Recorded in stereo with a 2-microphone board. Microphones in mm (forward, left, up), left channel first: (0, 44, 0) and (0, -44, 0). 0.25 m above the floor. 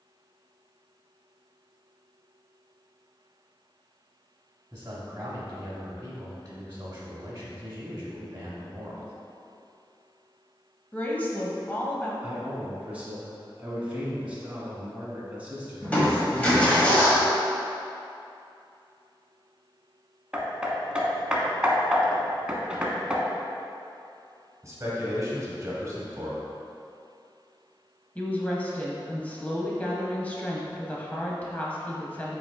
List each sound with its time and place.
4.7 s a man speaking: 35° right (ahead or behind), 1.2 m
10.9 s a woman speaking: 20° left (ahead or behind), 1.1 m
12.2 s a man speaking: 15° right (ahead or behind), 1.9 m
15.8 s crushing: 15° left (ahead or behind), 1.6 m
20.3 s hammering: 10° right (ahead or behind), 0.9 m
24.6 s a man speaking: 35° right (ahead or behind), 1.7 m
28.1 s a woman speaking: 15° left (ahead or behind), 1.3 m